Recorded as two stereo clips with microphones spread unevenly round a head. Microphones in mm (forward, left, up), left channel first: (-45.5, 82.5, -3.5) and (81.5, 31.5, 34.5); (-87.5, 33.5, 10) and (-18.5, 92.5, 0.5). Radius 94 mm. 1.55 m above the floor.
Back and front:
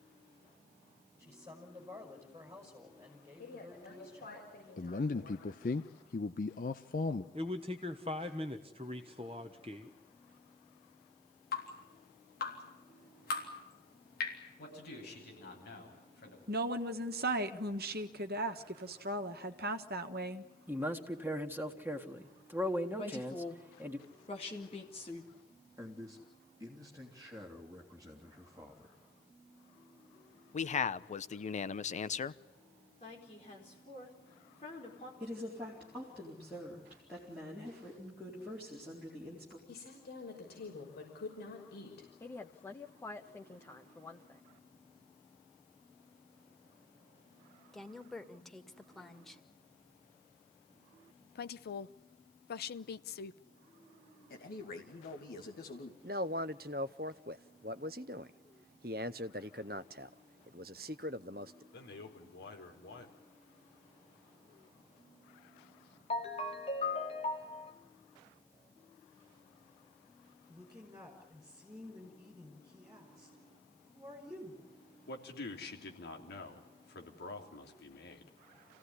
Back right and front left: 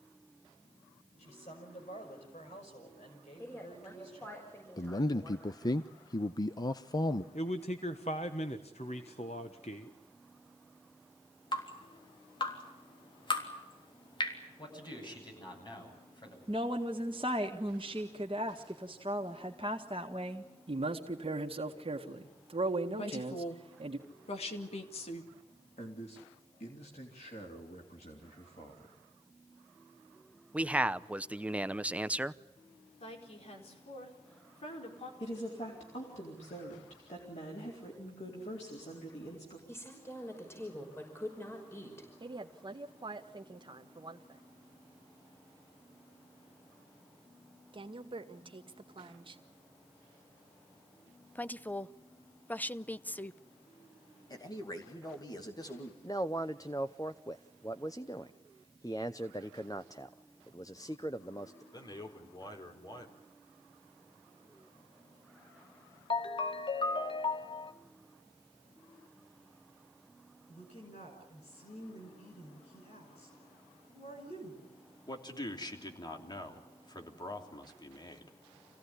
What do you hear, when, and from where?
1.2 s a man speaking: 100° right, 6 m
3.4 s a woman speaking: 160° left, 6.5 m
4.8 s a man speaking: 155° right, 0.7 m
7.3 s a man speaking: 85° right, 1.1 m
11.5 s dripping: 175° right, 3.5 m
14.6 s a man speaking: 175° right, 9.5 m
16.5 s a woman speaking: 25° right, 1.6 m
20.7 s a man speaking: 55° left, 1.8 m
23.0 s a woman speaking: 140° right, 2.5 m
25.8 s a man speaking: 95° right, 3 m
30.5 s a man speaking: 120° left, 0.9 m
33.0 s a woman speaking: 140° right, 5 m
35.2 s a woman speaking: 105° right, 4 m
39.7 s a woman speaking: 160° left, 5.5 m
42.2 s a woman speaking: 80° left, 1.1 m
47.7 s a woman speaking: 70° left, 2 m
51.4 s a woman speaking: 150° left, 0.8 m
54.3 s a man speaking: 175° left, 2.5 m
56.0 s a man speaking: 65° right, 0.6 m
61.7 s a man speaking: straight behind, 4 m
66.1 s a ringtone: 135° right, 1.5 m
70.5 s a woman speaking: 95° right, 7 m
75.1 s a man speaking: straight behind, 3 m